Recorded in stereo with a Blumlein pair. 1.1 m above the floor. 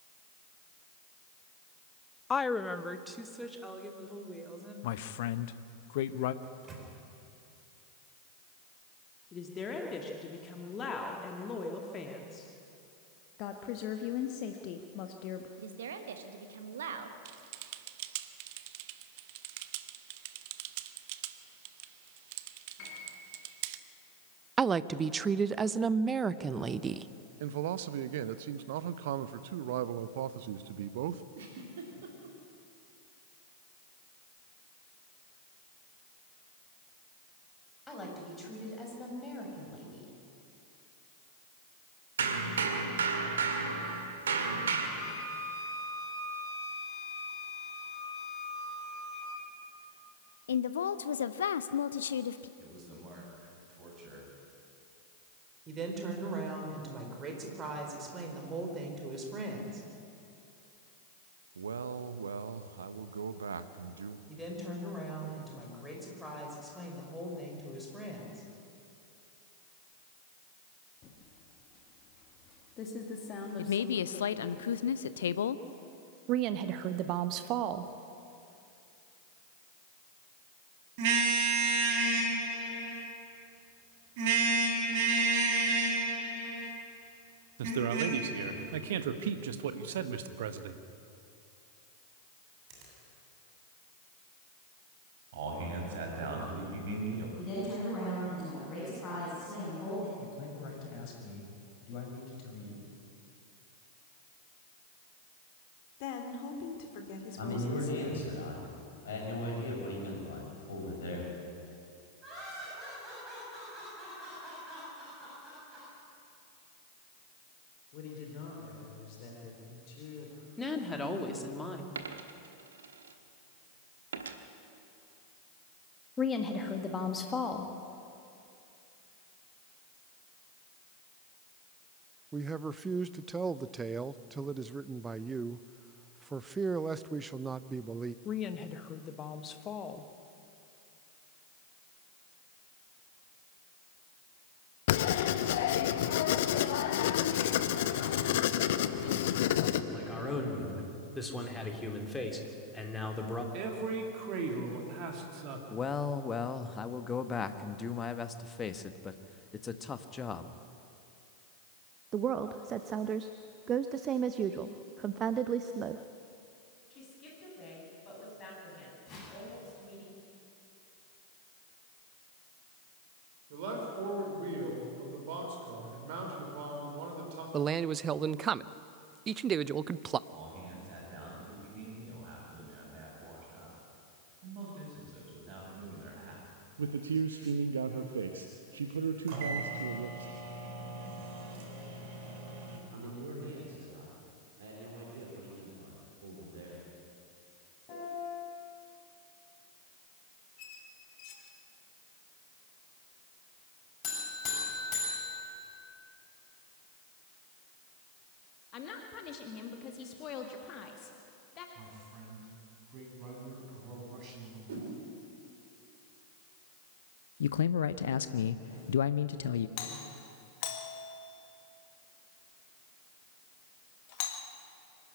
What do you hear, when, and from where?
2.3 s a woman speaking: 20° left, 0.6 m; by 4.7 s 5° right, 4 m
4.8 s a man speaking: 55° left, 0.9 m
6.4 s a microwave: 20° right, 4 m
9.3 s a woman speaking: 20° left, 1.9 m
13.4 s a woman speaking: 40° left, 1.2 m
15.6 s a woman speaking: 60° right, 1.7 m
17.2 s typing on a keyboard: 45° right, 0.8 m
22.8 s a piano: 40° left, 7.5 m
24.6 s a woman speaking: 20° right, 0.6 m
27.4 s a man speaking: 55° right, 0.8 m
31.4 s a giggle: 60° right, 3 m
37.9 s a woman speaking: 10° left, 6 m
42.2 s hammering: 65° right, 2 m
45.0 s a flute: 30° left, 4 m
50.5 s a woman speaking: 65° left, 0.5 m
52.6 s a man speaking: 25° right, 8 m
55.7 s a woman speaking: 25° right, 4.5 m
61.5 s a man speaking: 70° right, 1.0 m
64.3 s a woman speaking: straight ahead, 6 m
71.0 s typing on a keyboard: 30° left, 2.5 m
73.6 s a woman speaking: 65° left, 0.7 m
76.3 s a woman speaking: 40° right, 1.1 m
81.0 s a car horn: 50° right, 4.5 m
87.6 s a man speaking: 55° right, 1.3 m
92.7 s a finger snap: 40° right, 9 m
95.3 s a man speaking: 55° right, 5.5 m
97.4 s a woman speaking: 15° left, 8.5 m
100.2 s a man speaking: 40° left, 6.5 m
106.0 s a woman speaking: 45° left, 3 m
107.4 s a man speaking: 65° left, 6.5 m
112.2 s laughter: 20° right, 7.5 m
117.9 s a man speaking: 45° left, 4 m
120.6 s a woman speaking: 10° left, 2.5 m
122.0 s a dropped coin: 70° right, 1.2 m
126.2 s a woman speaking: 15° left, 1.8 m
132.3 s a man speaking: 15° right, 0.6 m
138.2 s a woman speaking: 30° left, 1.5 m
144.9 s writing: 55° left, 0.8 m
149.9 s a man speaking: 5° left, 3 m
153.5 s a man speaking: 40° right, 2.5 m
155.7 s a man speaking: 20° left, 1.3 m
162.1 s a woman speaking: 30° right, 0.7 m
166.9 s a woman speaking: 25° left, 9 m
169.1 s a whoosh: 30° left, 9 m
173.5 s a man speaking: 50° right, 5 m
177.5 s a man speaking: 25° right, 0.5 m
180.3 s a man speaking: 40° right, 7.5 m
186.8 s a man speaking: 70° right, 0.9 m
189.3 s a microwave: 50° right, 4 m
192.9 s a man speaking: 60° right, 3.5 m
197.9 s a piano: 40° left, 7 m
200.6 s a squeak: 40° left, 2.5 m
204.0 s a buzzer: 30° left, 7 m
208.7 s a woman speaking: 35° left, 1.9 m
211.8 s a man speaking: 35° right, 7 m
214.7 s a whoosh: 60° right, 4 m
217.4 s a man speaking: 65° left, 0.5 m
219.8 s a doorbell: 45° left, 2.0 m